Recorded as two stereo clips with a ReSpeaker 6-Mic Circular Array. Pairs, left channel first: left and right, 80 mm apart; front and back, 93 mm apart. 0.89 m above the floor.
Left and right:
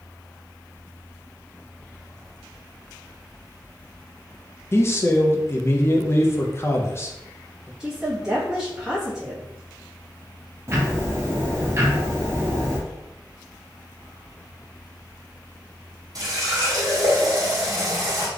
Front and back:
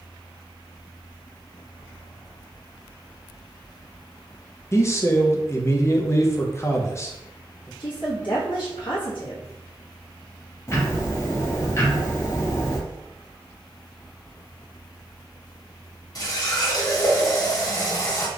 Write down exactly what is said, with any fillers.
He sailed immediately for Cadiz. She's so devilish positive.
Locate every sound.
4.7 s a man speaking: 45° left, 0.6 m
7.8 s a woman speaking: 5° right, 1.1 m
10.7 s ticking: 45° right, 0.9 m
16.1 s a running tap: 50° right, 1.3 m